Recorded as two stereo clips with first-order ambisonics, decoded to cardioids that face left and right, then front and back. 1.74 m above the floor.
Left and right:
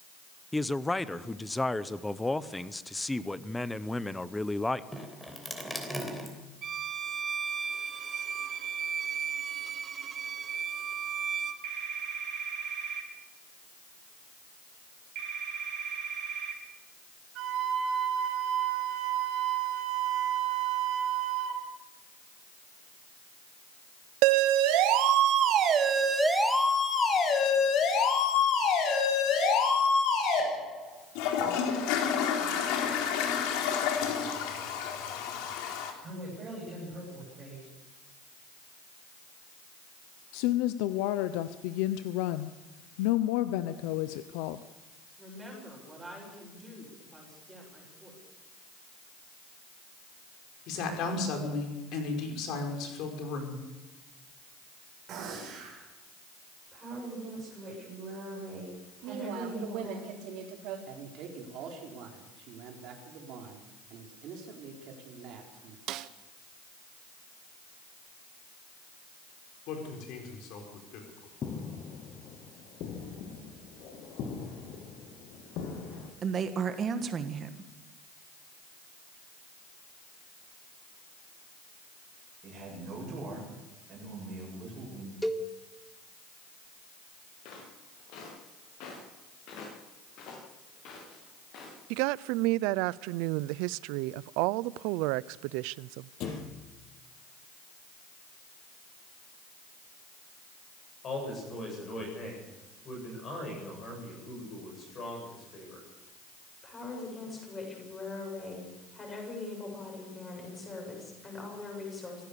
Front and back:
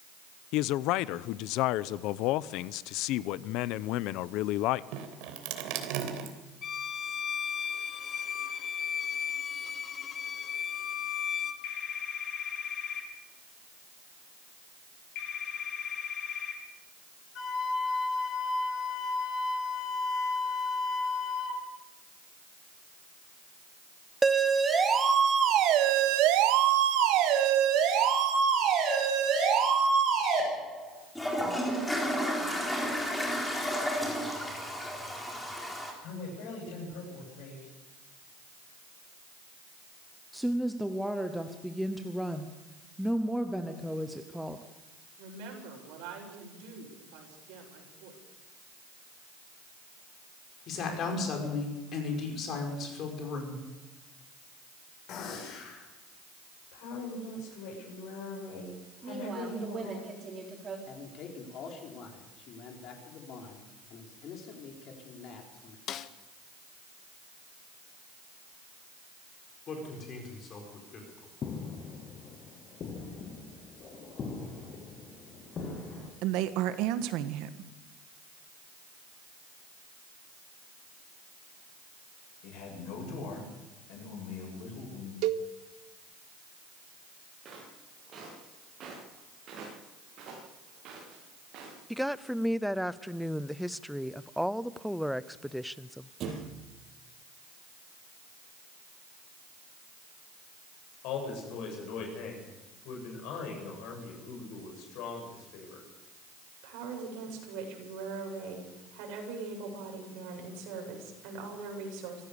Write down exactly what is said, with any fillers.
He is a writer who desires above all things to see what men and women are really like. Soon as the water doth begin to run, no more Benico is it called. Remember what I can do if I stamp my foot. He sat down suddenly, and a deep silence filled the room. Power begins to wage war away. Meanwhile, the women continued to protest. Having taken all she wanted, she ran back to the barn and was innocently catching gnats on the Bud contained himself with difficulty. And they are answering him. It had no door and only a little window. He got from me that afternoon the history of all the polar expeditions of all his toys at Oide, who had been eyeing the army of Hulu with strong disfavor. Powers against which we were arrayed had every able-bodied man in service, and all their resources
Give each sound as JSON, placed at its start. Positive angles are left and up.
{"t": 0.5, "sound": "a man speaking", "azimuth_deg": 5, "distance_m": 0.6}
{"t": 4.9, "sound": "dripping", "azimuth_deg": 175, "distance_m": 3.0}
{"t": 6.6, "sound": "a violin", "azimuth_deg": -45, "distance_m": 1.6}
{"t": 11.6, "sound": "a phone ringing", "azimuth_deg": -40, "distance_m": 8.5}
{"t": 17.4, "sound": "a flute", "azimuth_deg": -45, "distance_m": 7.0}
{"t": 24.2, "sound": "a siren", "azimuth_deg": -100, "distance_m": 3.0}
{"t": 31.1, "sound": "a toilet flushing", "azimuth_deg": 85, "distance_m": 4.0}
{"t": 36.0, "sound": "a man speaking", "azimuth_deg": -20, "distance_m": 10.0}
{"t": 40.3, "sound": "a woman speaking", "azimuth_deg": 90, "distance_m": 0.9}
{"t": 45.2, "sound": "a woman speaking", "azimuth_deg": -175, "distance_m": 6.0}
{"t": 50.7, "sound": "a woman speaking", "azimuth_deg": 50, "distance_m": 5.5}
{"t": 55.1, "sound": "a gunshot", "azimuth_deg": -40, "distance_m": 7.0}
{"t": 56.7, "sound": "a woman speaking", "azimuth_deg": -10, "distance_m": 8.0}
{"t": 59.0, "sound": "a woman speaking", "azimuth_deg": -110, "distance_m": 4.0}
{"t": 60.9, "sound": "a man speaking", "azimuth_deg": -50, "distance_m": 4.5}
{"t": 65.9, "sound": "a snare drum", "azimuth_deg": -50, "distance_m": 0.9}
{"t": 69.7, "sound": "a man speaking", "azimuth_deg": 60, "distance_m": 4.0}
{"t": 71.4, "sound": "footsteps", "azimuth_deg": 45, "distance_m": 2.5}
{"t": 76.2, "sound": "a woman speaking", "azimuth_deg": -155, "distance_m": 1.5}
{"t": 82.4, "sound": "a man speaking", "azimuth_deg": -25, "distance_m": 9.5}
{"t": 85.2, "sound": "a cowbell", "azimuth_deg": 180, "distance_m": 1.3}
{"t": 87.5, "sound": "footsteps", "azimuth_deg": 115, "distance_m": 9.0}
{"t": 91.9, "sound": "a woman speaking", "azimuth_deg": -90, "distance_m": 0.5}
{"t": 96.2, "sound": "a thud", "azimuth_deg": 130, "distance_m": 5.0}
{"t": 101.0, "sound": "a man speaking", "azimuth_deg": 25, "distance_m": 8.5}
{"t": 106.6, "sound": "a woman speaking", "azimuth_deg": 160, "distance_m": 7.5}